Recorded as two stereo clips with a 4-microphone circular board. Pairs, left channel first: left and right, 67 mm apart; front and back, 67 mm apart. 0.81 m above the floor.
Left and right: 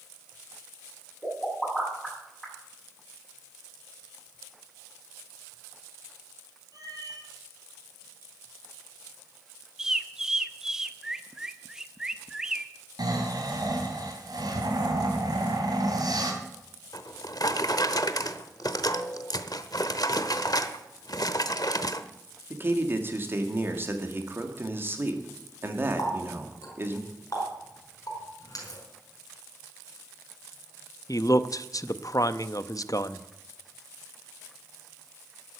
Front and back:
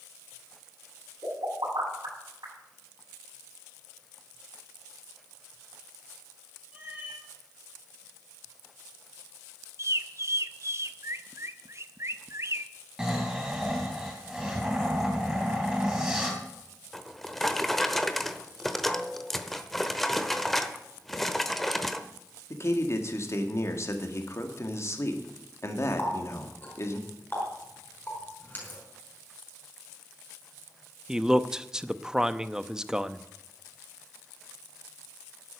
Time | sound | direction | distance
1.2 | a pop | 175° left | 6.5 m
6.7 | a cat meowing | 110° right | 4.5 m
9.8 | a bird | 170° right | 0.7 m
13.0 | snoring | 100° right | 3.5 m
16.9 | a drawer | 90° left | 0.9 m
22.5 | a man speaking | 40° right | 1.8 m
26.0 | a running tap | 60° left | 5 m
31.1 | a man speaking | 100° left | 0.6 m